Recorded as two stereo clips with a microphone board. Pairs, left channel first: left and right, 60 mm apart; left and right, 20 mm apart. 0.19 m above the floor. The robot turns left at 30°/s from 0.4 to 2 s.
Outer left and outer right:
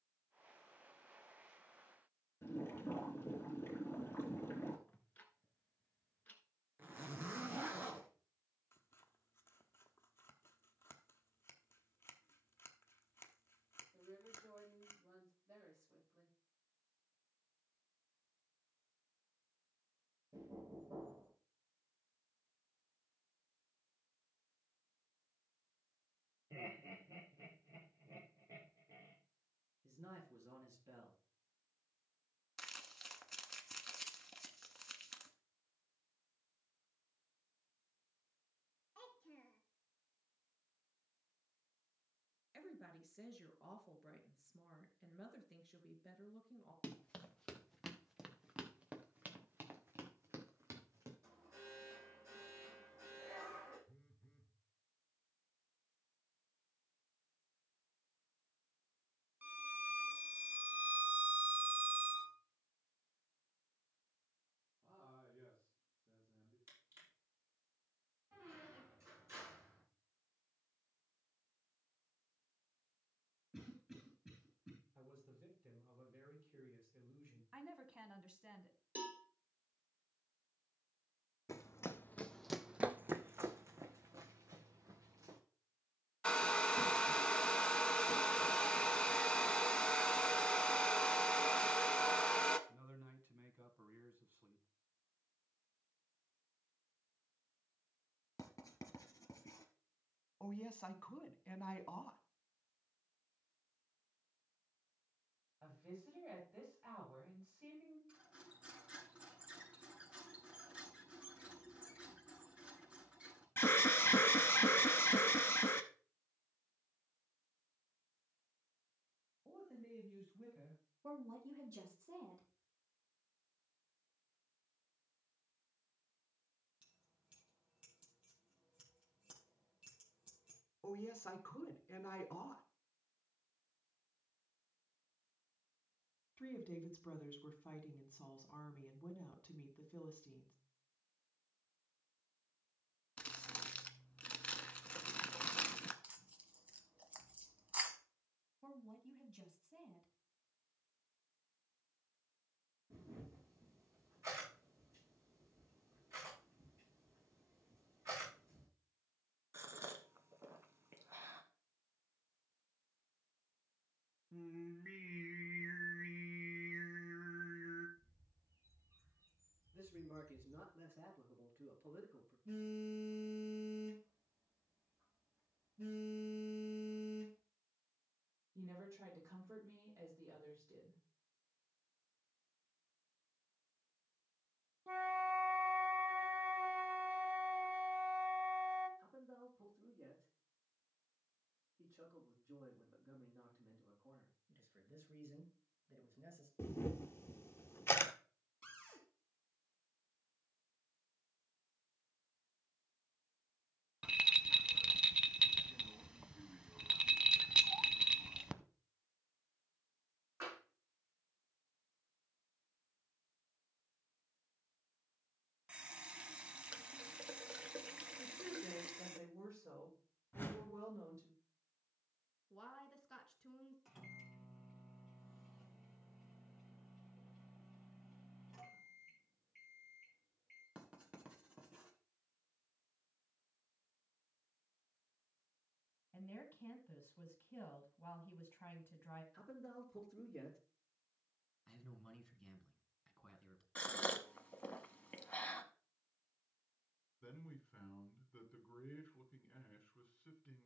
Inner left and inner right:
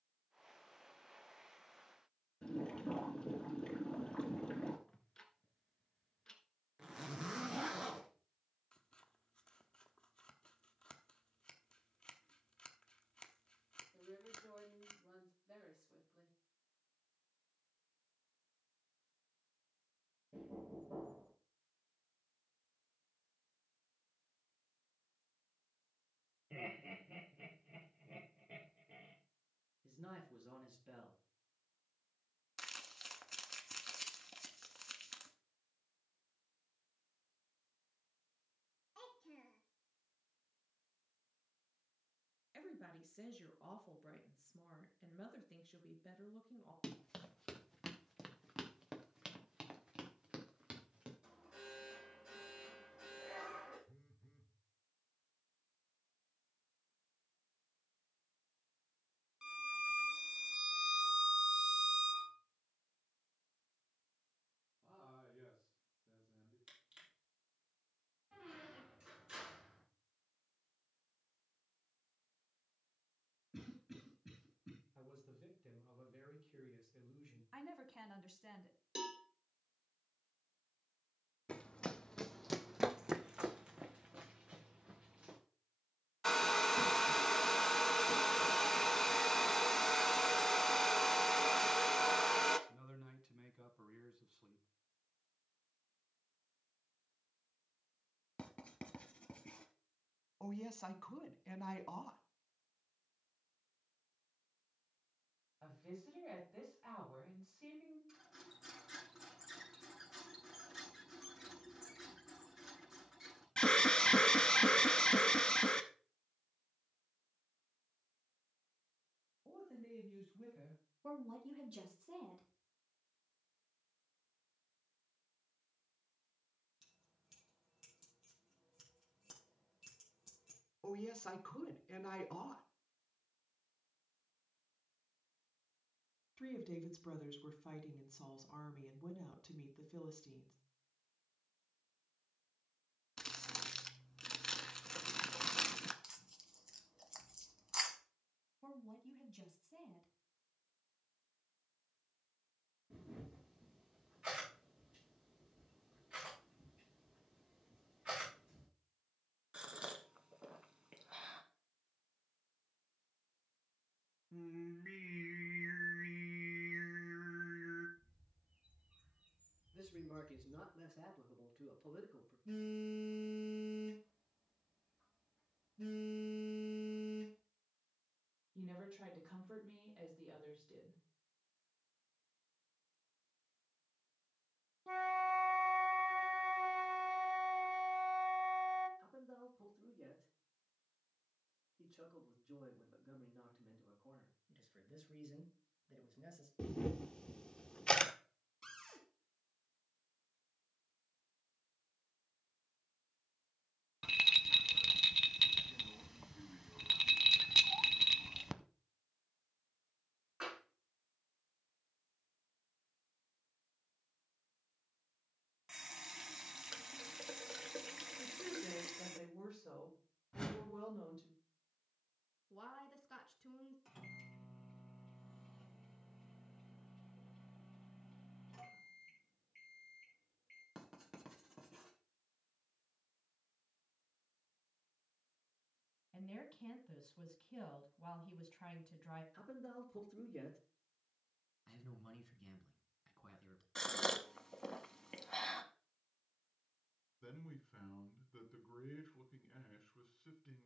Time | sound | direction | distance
2.4 | boiling | 45° left (ahead or behind) | 3.5 m
4.9 | ticking | 30° left (ahead or behind) | 1.3 m
6.8 | a zipper | 35° right (ahead or behind) | 2 m
8.7 | scissors | 45° left (ahead or behind) | 0.8 m
13.9 | a woman speaking | 50° right (ahead or behind) | 8 m
20.3 | knocking | 70° right (ahead or behind) | 3 m
26.5 | laughter | 65° right (ahead or behind) | 5.5 m
29.8 | a man speaking | 60° right (ahead or behind) | 3.5 m
32.6 | crumpling | 5° left (ahead or behind) | 0.9 m
39.0 | a child speaking | 25° left (ahead or behind) | 2 m
42.5 | a woman speaking | centre (ahead or behind) | 2.5 m
46.8 | running footsteps | 25° left (ahead or behind) | 1.6 m
51.2 | an alarm | 50° right (ahead or behind) | 8 m
53.9 | a phone buzzing | 20° left (ahead or behind) | 1.5 m
59.4 | a violin | 35° right (ahead or behind) | 2 m
64.8 | a man speaking | 55° right (ahead or behind) | 4 m
66.7 | crushing | 45° right (ahead or behind) | 5 m
68.3 | a squeak | 55° right (ahead or behind) | 8 m
73.5 | a cough | 15° right (ahead or behind) | 3 m
75.0 | a man speaking | 40° right (ahead or behind) | 7 m
77.5 | a woman speaking | 20° right (ahead or behind) | 1.2 m
79.0 | a cowbell | 35° right (ahead or behind) | 1.8 m
81.5 | running footsteps | 60° left (ahead or behind) | 0.8 m
86.2 | a hair dryer | 15° left (ahead or behind) | 0.7 m
92.7 | a man speaking | 35° right (ahead or behind) | 1.6 m
98.4 | writing | 70° left (ahead or behind) | 1.5 m
100.4 | a woman speaking | 25° left (ahead or behind) | 1.0 m
105.6 | a woman speaking | 35° right (ahead or behind) | 8.5 m
108.1 | cutlery clinking | 20° right (ahead or behind) | 6 m
113.6 | an alarm | 40° left (ahead or behind) | 0.9 m
119.5 | a man speaking | 20° right (ahead or behind) | 3.5 m
121.0 | a woman speaking | 65° right (ahead or behind) | 5 m
126.8 | keys jangling | 20° right (ahead or behind) | 3.5 m
130.8 | a woman speaking | 45° left (ahead or behind) | 1.8 m
136.4 | a woman speaking | 30° left (ahead or behind) | 1.9 m
143.2 | crumpling | 20° left (ahead or behind) | 0.8 m
146.0 | tearing paper | 25° right (ahead or behind) | 1.2 m
148.6 | a woman speaking | 20° right (ahead or behind) | 3.5 m
152.9 | a camera shutter | 60° right (ahead or behind) | 7.5 m
159.5 | a gasp | 45° right (ahead or behind) | 1.1 m
164.3 | singing | 15° right (ahead or behind) | 1.2 m
168.0 | a bird | 60° right (ahead or behind) | 1.5 m
169.7 | a man speaking | 35° right (ahead or behind) | 3.5 m
172.4 | a phone buzzing | 30° right (ahead or behind) | 3.5 m
178.6 | a woman speaking | 60° right (ahead or behind) | 6 m
184.9 | a flute | 30° right (ahead or behind) | 0.9 m
189.0 | a man speaking | 50° right (ahead or behind) | 5.5 m
194.5 | a man speaking | 45° right (ahead or behind) | 2.5 m
196.6 | a camera shutter | 45° left (ahead or behind) | 0.9 m
198.6 | a cupboard door | 20° left (ahead or behind) | 3.5 m
204.0 | a rattle | 15° right (ahead or behind) | 0.5 m
210.4 | tapping | 50° right (ahead or behind) | 7.5 m
215.7 | a running tap | 20° right (ahead or behind) | 0.7 m
218.2 | a woman speaking | 55° right (ahead or behind) | 7 m
220.3 | a whoosh | 35° left (ahead or behind) | 1.4 m
222.5 | a woman speaking | 15° left (ahead or behind) | 2.0 m
223.8 | a microwave | 5° right (ahead or behind) | 3.5 m
230.8 | writing | 20° right (ahead or behind) | 2 m
236.1 | a woman speaking | 30° left (ahead or behind) | 1.8 m
239.3 | a man speaking | 10° left (ahead or behind) | 3.5 m
241.7 | a man speaking | 10° left (ahead or behind) | 1.9 m
243.8 | a gasp | 25° left (ahead or behind) | 0.9 m
247.2 | a man speaking | 15° left (ahead or behind) | 1.5 m